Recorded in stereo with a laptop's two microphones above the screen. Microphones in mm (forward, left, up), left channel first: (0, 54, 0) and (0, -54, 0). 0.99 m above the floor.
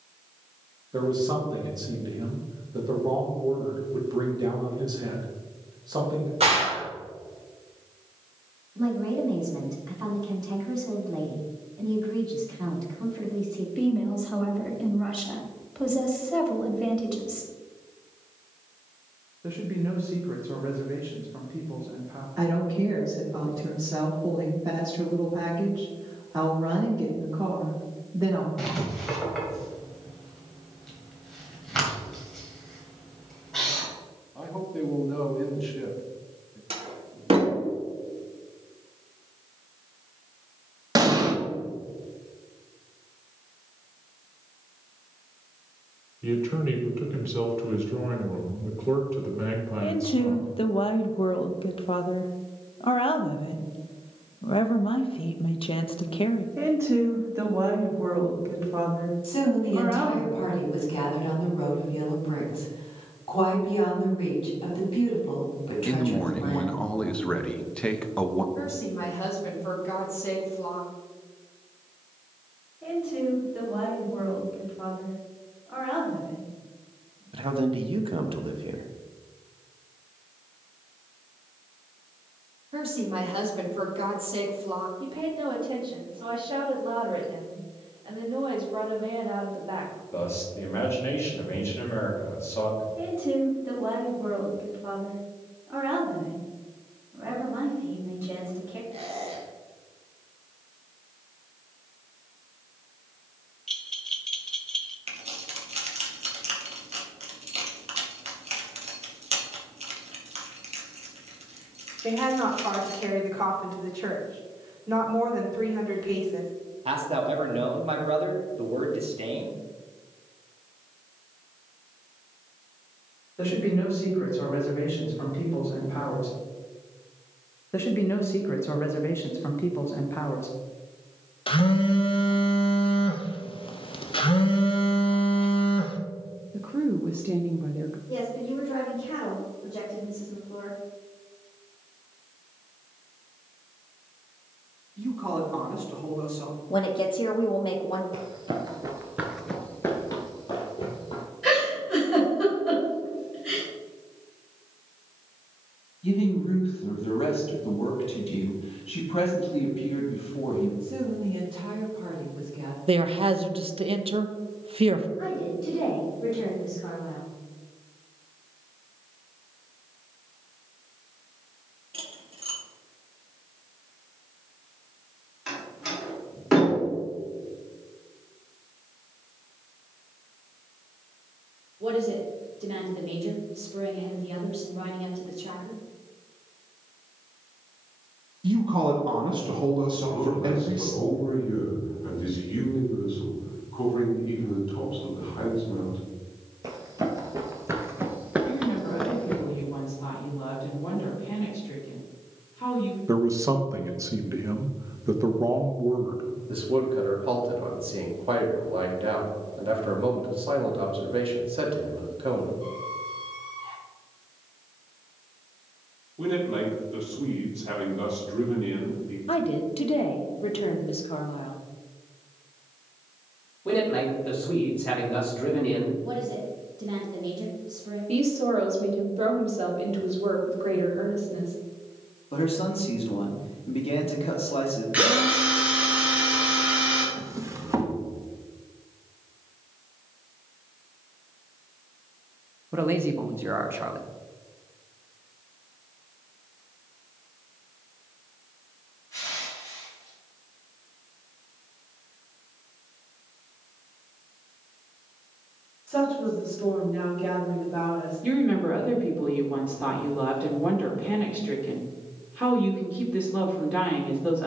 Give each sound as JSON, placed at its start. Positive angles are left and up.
{"t": 0.9, "sound": "a man speaking", "side_deg": -40, "distance_m": 1.5}
{"t": 6.4, "sound": "a gunshot", "side_deg": -65, "distance_m": 2.0}
{"t": 8.8, "sound": "a woman speaking", "side_deg": -35, "distance_m": 2.5}
{"t": 13.8, "sound": "a woman speaking", "side_deg": -5, "distance_m": 1.8}
{"t": 19.4, "sound": "a man speaking", "side_deg": -20, "distance_m": 0.8}
{"t": 22.4, "sound": "a woman speaking", "side_deg": -30, "distance_m": 2.5}
{"t": 28.6, "sound": "writing", "side_deg": 5, "distance_m": 1.6}
{"t": 34.4, "sound": "a man speaking", "side_deg": 0, "distance_m": 1.7}
{"t": 36.7, "sound": "a door slam", "side_deg": -60, "distance_m": 1.3}
{"t": 41.0, "sound": "an explosion", "side_deg": -35, "distance_m": 1.2}
{"t": 46.2, "sound": "a man speaking", "side_deg": -25, "distance_m": 2.5}
{"t": 49.8, "sound": "a woman speaking", "side_deg": 60, "distance_m": 0.6}
{"t": 56.6, "sound": "a woman speaking", "side_deg": -25, "distance_m": 1.7}
{"t": 59.2, "sound": "a woman speaking", "side_deg": 55, "distance_m": 3.0}
{"t": 65.8, "sound": "a man speaking", "side_deg": 10, "distance_m": 0.5}
{"t": 68.5, "sound": "a woman speaking", "side_deg": 25, "distance_m": 1.7}
{"t": 72.8, "sound": "a woman speaking", "side_deg": -10, "distance_m": 2.5}
{"t": 77.3, "sound": "a man speaking", "side_deg": -55, "distance_m": 0.8}
{"t": 82.7, "sound": "a woman speaking", "side_deg": -60, "distance_m": 1.9}
{"t": 85.0, "sound": "a woman speaking", "side_deg": -50, "distance_m": 1.5}
{"t": 90.1, "sound": "a man speaking", "side_deg": 25, "distance_m": 1.5}
{"t": 93.0, "sound": "a woman speaking", "side_deg": -20, "distance_m": 2.0}
{"t": 98.9, "sound": "a squeak", "side_deg": -65, "distance_m": 1.7}
{"t": 103.7, "sound": "a bell", "side_deg": 5, "distance_m": 0.8}
{"t": 105.1, "sound": "keys jangling", "side_deg": -85, "distance_m": 1.2}
{"t": 112.0, "sound": "a woman speaking", "side_deg": -30, "distance_m": 2.5}
{"t": 116.8, "sound": "a man speaking", "side_deg": -65, "distance_m": 1.5}
{"t": 123.4, "sound": "a man speaking", "side_deg": 25, "distance_m": 3.5}
{"t": 127.7, "sound": "a man speaking", "side_deg": 25, "distance_m": 0.8}
{"t": 131.5, "sound": "a phone buzzing", "side_deg": 55, "distance_m": 0.7}
{"t": 136.5, "sound": "a woman speaking", "side_deg": -20, "distance_m": 0.6}
{"t": 138.1, "sound": "a woman speaking", "side_deg": 45, "distance_m": 3.0}
{"t": 145.0, "sound": "a man speaking", "side_deg": -25, "distance_m": 2.5}
{"t": 146.7, "sound": "a woman speaking", "side_deg": 50, "distance_m": 0.7}
{"t": 148.1, "sound": "running footsteps", "side_deg": -55, "distance_m": 1.6}
{"t": 151.4, "sound": "a giggle", "side_deg": 0, "distance_m": 3.0}
{"t": 156.0, "sound": "a woman speaking", "side_deg": 65, "distance_m": 1.4}
{"t": 160.8, "sound": "a woman speaking", "side_deg": -55, "distance_m": 1.5}
{"t": 162.9, "sound": "a man speaking", "side_deg": -60, "distance_m": 0.5}
{"t": 165.2, "sound": "a woman speaking", "side_deg": 40, "distance_m": 3.0}
{"t": 171.9, "sound": "cutlery clinking", "side_deg": -60, "distance_m": 1.3}
{"t": 175.5, "sound": "a door slam", "side_deg": 0, "distance_m": 2.5}
{"t": 181.8, "sound": "a woman speaking", "side_deg": -80, "distance_m": 2.5}
{"t": 188.4, "sound": "a man speaking", "side_deg": -45, "distance_m": 0.9}
{"t": 189.9, "sound": "a man speaking", "side_deg": 50, "distance_m": 3.5}
{"t": 196.6, "sound": "running footsteps", "side_deg": -35, "distance_m": 1.8}
{"t": 198.4, "sound": "a woman speaking", "side_deg": 25, "distance_m": 3.0}
{"t": 203.1, "sound": "a man speaking", "side_deg": -30, "distance_m": 0.9}
{"t": 206.5, "sound": "a man speaking", "side_deg": -60, "distance_m": 1.8}
{"t": 212.6, "sound": "a squeak", "side_deg": -50, "distance_m": 2.0}
{"t": 216.2, "sound": "a man speaking", "side_deg": -75, "distance_m": 1.9}
{"t": 219.3, "sound": "a woman speaking", "side_deg": 65, "distance_m": 1.0}
{"t": 223.7, "sound": "a man speaking", "side_deg": 15, "distance_m": 2.5}
{"t": 226.0, "sound": "a woman speaking", "side_deg": -40, "distance_m": 1.5}
{"t": 228.1, "sound": "a woman speaking", "side_deg": -80, "distance_m": 2.0}
{"t": 232.3, "sound": "a man speaking", "side_deg": 65, "distance_m": 1.3}
{"t": 234.9, "sound": "a drill", "side_deg": -15, "distance_m": 1.2}
{"t": 237.2, "sound": "a drawer", "side_deg": -30, "distance_m": 0.6}
{"t": 242.7, "sound": "a man speaking", "side_deg": -20, "distance_m": 0.5}
{"t": 249.1, "sound": "crushing", "side_deg": 30, "distance_m": 2.0}
{"t": 255.9, "sound": "a woman speaking", "side_deg": 10, "distance_m": 3.0}
{"t": 258.2, "sound": "a woman speaking", "side_deg": -10, "distance_m": 1.6}